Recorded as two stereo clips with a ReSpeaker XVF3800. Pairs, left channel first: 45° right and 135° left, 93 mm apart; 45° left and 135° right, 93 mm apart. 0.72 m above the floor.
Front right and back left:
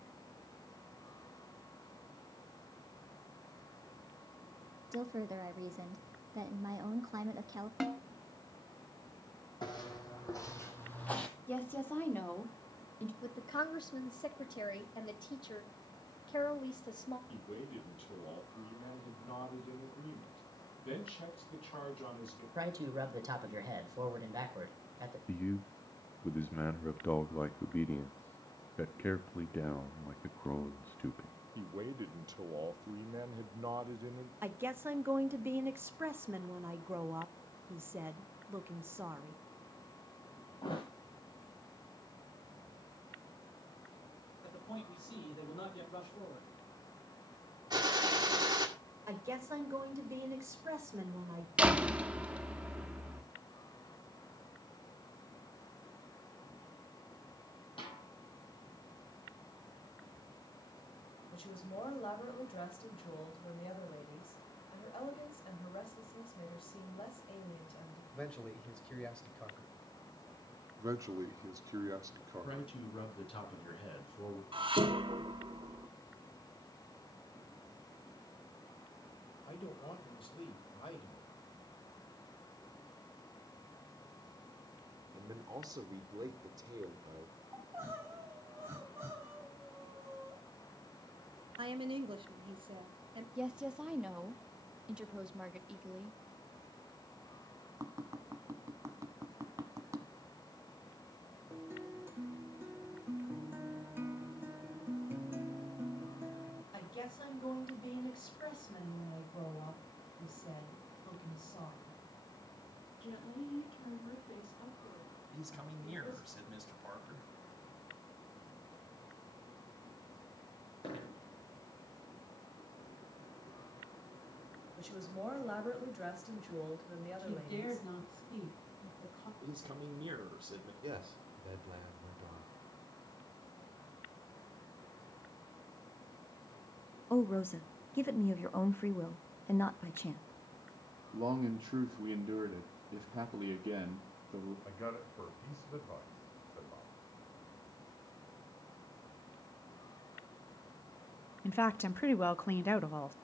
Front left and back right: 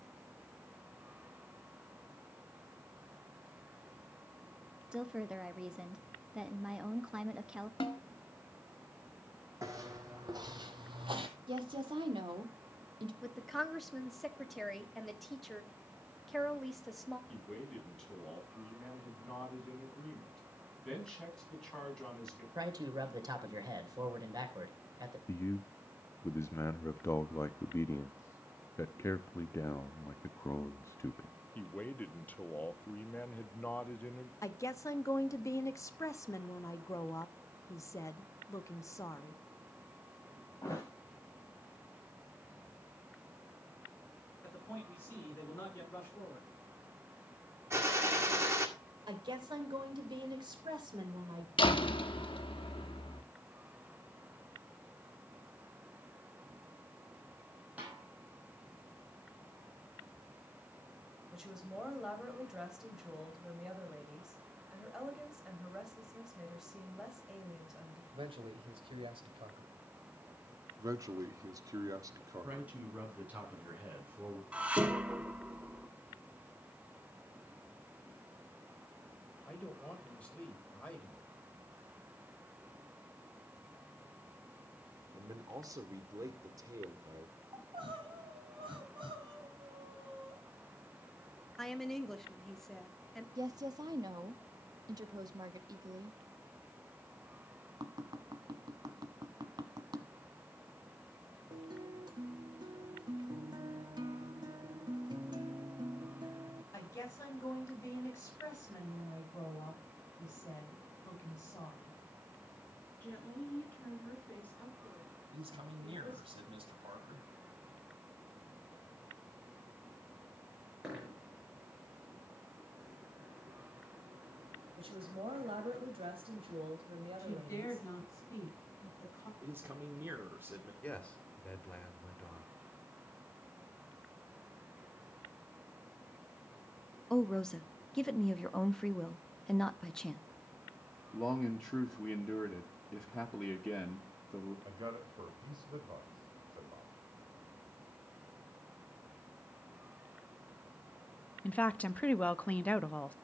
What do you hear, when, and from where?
4.9 s a woman speaking: 150° left, 0.6 m
7.8 s a snare drum: 45° left, 1.5 m
9.6 s footsteps: 80° right, 2.5 m; by 11.3 s 125° right, 1.6 m
11.5 s a woman speaking: 115° right, 1.7 m
13.2 s a woman speaking: 45° right, 1.6 m
17.3 s a man speaking: 40° right, 6.5 m
22.6 s a man speaking: 175° right, 2.5 m
25.3 s a man speaking: 10° left, 0.5 m
31.6 s a man speaking: 110° left, 0.7 m
34.4 s a woman speaking: 80° left, 0.8 m
40.6 s a thud: 15° right, 7 m
44.4 s a man speaking: 20° right, 7 m
47.7 s a gunshot: 170° left, 2 m
49.1 s a woman speaking: 165° right, 2.5 m
51.6 s a door slam: 60° left, 1.0 m
57.8 s a snare drum: 60° right, 6 m
61.3 s a woman speaking: 50° right, 3.5 m
68.1 s a man speaking: 125° right, 3 m
70.8 s a man speaking: straight behind, 1.3 m
72.4 s a man speaking: 60° right, 6 m
74.5 s dishes clattering: 150° left, 1.0 m
79.5 s a man speaking: 30° right, 3.5 m
85.1 s a man speaking: straight behind, 1.8 m
87.5 s crying: 160° right, 4 m
91.6 s a woman speaking: 130° left, 1.3 m
93.3 s a woman speaking: 150° right, 1.1 m
97.8 s tapping: 170° right, 1.2 m
101.5 s a guitar: 165° right, 1.1 m
106.7 s a woman speaking: 15° right, 6 m
113.0 s a woman speaking: 25° right, 8 m
115.3 s a man speaking: 140° right, 3.5 m
120.8 s a dropped coin: 50° right, 6.5 m
124.8 s a woman speaking: 140° right, 3.5 m
127.2 s a woman speaking: 15° right, 5.5 m
129.4 s a man speaking: 160° left, 1.5 m
130.8 s a man speaking: 120° left, 1.7 m
137.1 s a woman speaking: 30° right, 0.5 m
141.1 s a man speaking: 125° left, 1.1 m
144.7 s a man speaking: 100° right, 3.5 m
151.4 s a woman speaking: 15° right, 0.5 m